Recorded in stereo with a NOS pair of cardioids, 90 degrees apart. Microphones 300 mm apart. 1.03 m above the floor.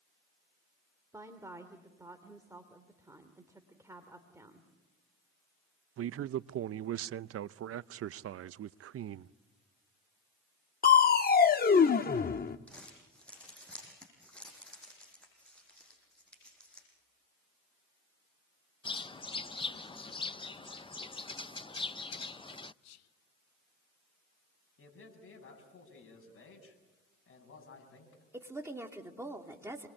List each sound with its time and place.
1.1 s a woman speaking: 10° right, 3 m
6.0 s a man speaking: 50° right, 0.6 m
10.8 s crushing: 30° left, 1.3 m
12.7 s crumpling: 5° left, 8 m
18.9 s a bird: 20° left, 0.5 m
22.8 s whispering: 65° left, 0.7 m
24.8 s a man speaking: 45° left, 7.5 m
28.3 s a woman speaking: 10° right, 3 m